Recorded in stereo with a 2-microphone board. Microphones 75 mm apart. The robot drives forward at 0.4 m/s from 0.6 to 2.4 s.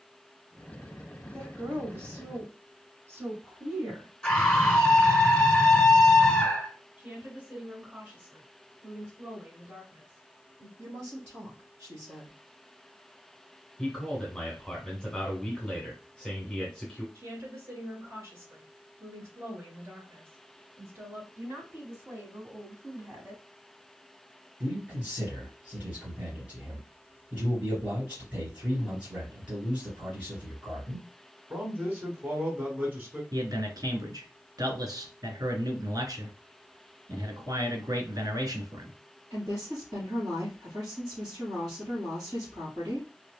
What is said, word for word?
That girl is so, so queer. She entered the sitting room cautiously, moving slowly in the darkness. You mustn't talk, she said. He called at my apartment about a week later, saying he had secured... She entered the sitting room cautiously, moving slowly in the darkness, and still up... Do not be the slave of old food habit. Do you consider, said his companion to him, that you will be obliged to pay three months' rent and to lose the produce of your garden? From this had followed that legislation... He had been at Cambridge, doubtless had heard Newton lecture, and had acquired a great veneration for him. And this has been her life ever since Mister Rossiter lost his property?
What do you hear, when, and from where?
1.2 s a woman speaking: 30° right (ahead or behind), 1.6 m
4.2 s a scream: 15° left (ahead or behind), 1.7 m
7.0 s a woman speaking: 15° right (ahead or behind), 1.5 m
10.8 s a woman speaking: 40° right (ahead or behind), 3 m
13.8 s a man speaking: 5° left (ahead or behind), 1.4 m
17.1 s a woman speaking: 30° right (ahead or behind), 2.0 m
21.4 s a woman speaking: 30° right (ahead or behind), 1.5 m
24.6 s a man speaking: 25° right (ahead or behind), 3.5 m
31.5 s a man speaking: 20° right (ahead or behind), 1.5 m
33.3 s a man speaking: 50° right (ahead or behind), 2 m
39.3 s a woman speaking: 45° right (ahead or behind), 3.5 m